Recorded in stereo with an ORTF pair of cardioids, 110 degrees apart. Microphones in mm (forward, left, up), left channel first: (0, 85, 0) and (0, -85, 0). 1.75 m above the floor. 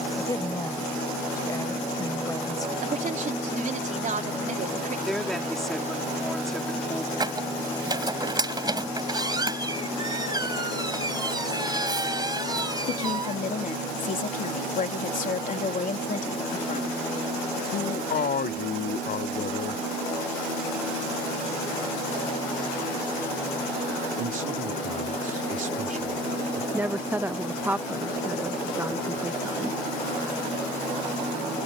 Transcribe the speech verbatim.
Pretension to divinity, no, I don't think. There then, he said, when the horns have been pulled. He came from Middle Neck, Cecil County, where he had served under William Clinton. Who are you, our brother? In Southern times, especially. Never said I was a pop because John complained on.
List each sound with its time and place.
0.2 s a woman speaking: 20° left
2.8 s a woman speaking: 50° right
5.1 s a woman speaking: straight ahead
7.2 s a squeak: 25° right
12.9 s a woman speaking: 50° left
17.7 s a man speaking: 60° left
24.2 s a man speaking: 55° right
26.7 s a woman speaking: 10° right